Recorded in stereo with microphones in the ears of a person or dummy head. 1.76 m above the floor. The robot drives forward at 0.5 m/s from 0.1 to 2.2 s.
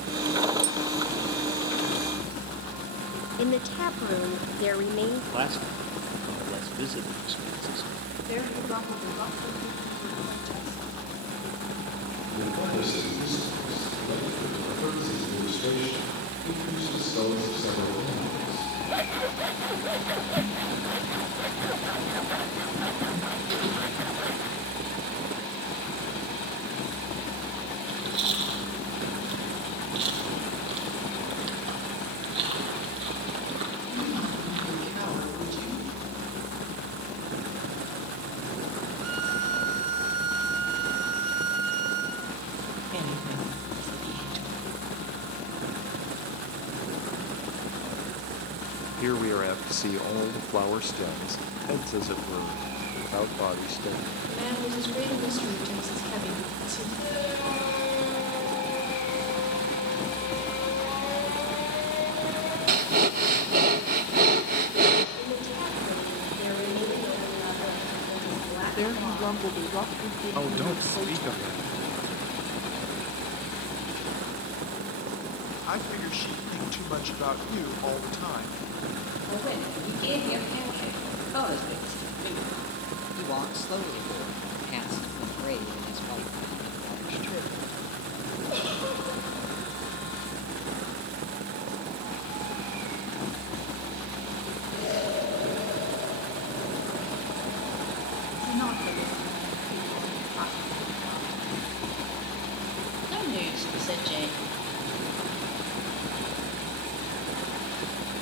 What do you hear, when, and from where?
0.6 s tapping: 55° right (ahead or behind), 0.7 m; by 2.4 s 25° right (ahead or behind), 1.2 m
3.4 s a woman speaking: 65° left (ahead or behind), 0.8 m
5.3 s a man speaking: 25° right (ahead or behind), 1.0 m
8.3 s a woman speaking: 55° left (ahead or behind), 3.5 m
12.3 s a man speaking: 60° left (ahead or behind), 8.5 m
18.9 s scissors: 10° right (ahead or behind), 0.6 m
23.5 s a thud: 25° right (ahead or behind), 6.5 m
27.8 s chewing: 30° right (ahead or behind), 3.5 m
33.8 s a woman speaking: 35° right (ahead or behind), 10 m
39.0 s a violin: 70° right (ahead or behind), 1.4 m
42.9 s a woman speaking: 35° right (ahead or behind), 3 m
49.0 s a man speaking: 50° left (ahead or behind), 1.0 m
54.3 s a woman speaking: centre (ahead or behind), 5.5 m
57.0 s a shout: 70° left (ahead or behind), 7 m
62.7 s breathing: 45° right (ahead or behind), 0.7 m
65.2 s a woman speaking: 80° left, 8 m
68.8 s a woman speaking: 20° left (ahead or behind), 1.3 m
70.3 s a man speaking: 10° right (ahead or behind), 1.0 m
75.7 s a man speaking: 65° left (ahead or behind), 1.8 m
79.3 s a man speaking: 15° left (ahead or behind), 5.5 m
83.2 s a man speaking: 40° left (ahead or behind), 2.5 m
88.5 s a giggle: 5° right (ahead or behind), 5.5 m
94.8 s an explosion: 55° left (ahead or behind), 6 m
98.4 s a woman speaking: 85° left, 3.5 m
103.1 s a woman speaking: centre (ahead or behind), 4.5 m